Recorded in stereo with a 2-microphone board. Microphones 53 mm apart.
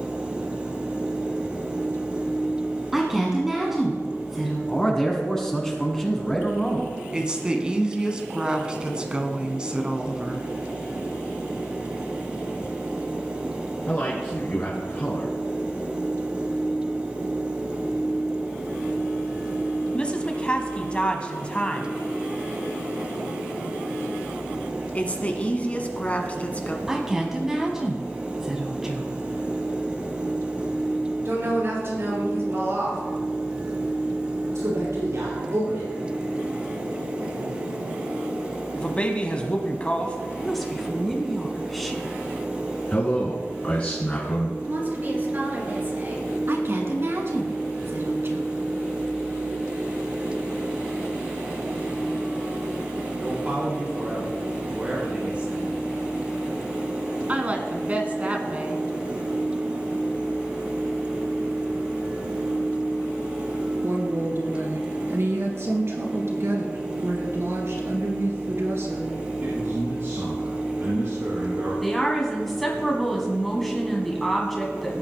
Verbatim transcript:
I can't imagine, said Oak. Are therefore such functions right or wrong? It's the easiest graft that's going, said Oliver. I like you, you have color. Missus McCaskey dodged in time. It's the easiest graft that's going. I can't imagine, said Ojo. Don't know enough to know when he's well off. So back to the doctor. If a baby has whooping cough, it must be from New York. Hello, Ice Snapper. Wants to be a scholar, they say. I can't imagine, said Ojo. They'll follow me forever, wherever they may send. I like them best that way. One rolled away, and he had some trouble to get it, where it had lodged underneath the dresser. It was midsummer, and this very dark. They are as inseparable as motion and the object that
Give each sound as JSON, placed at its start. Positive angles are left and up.
{"t": 2.9, "sound": "a woman speaking", "side_deg": -5, "distance_m": 1.6}
{"t": 4.7, "sound": "a man speaking", "side_deg": 10, "distance_m": 1.6}
{"t": 7.1, "sound": "a woman speaking", "side_deg": -15, "distance_m": 1.4}
{"t": 13.9, "sound": "a man speaking", "side_deg": 45, "distance_m": 2.0}
{"t": 19.9, "sound": "a woman speaking", "side_deg": 20, "distance_m": 1.1}
{"t": 24.9, "sound": "a woman speaking", "side_deg": 25, "distance_m": 1.4}
{"t": 26.9, "sound": "a woman speaking", "side_deg": -5, "distance_m": 1.5}
{"t": 31.2, "sound": "a woman speaking", "side_deg": -50, "distance_m": 5.5}
{"t": 34.5, "sound": "a man speaking", "side_deg": -70, "distance_m": 4.5}
{"t": 38.8, "sound": "a man speaking", "side_deg": 20, "distance_m": 1.0}
{"t": 40.4, "sound": "a woman speaking", "side_deg": 0, "distance_m": 2.0}
{"t": 42.9, "sound": "a man speaking", "side_deg": 25, "distance_m": 2.0}
{"t": 44.6, "sound": "a woman speaking", "side_deg": -40, "distance_m": 3.0}
{"t": 46.5, "sound": "a woman speaking", "side_deg": -50, "distance_m": 2.5}
{"t": 53.2, "sound": "a man speaking", "side_deg": -25, "distance_m": 5.5}
{"t": 57.3, "sound": "a woman speaking", "side_deg": -25, "distance_m": 1.4}
{"t": 63.8, "sound": "a woman speaking", "side_deg": -55, "distance_m": 3.0}
{"t": 69.4, "sound": "a man speaking", "side_deg": -60, "distance_m": 3.5}
{"t": 71.8, "sound": "a woman speaking", "side_deg": 5, "distance_m": 1.4}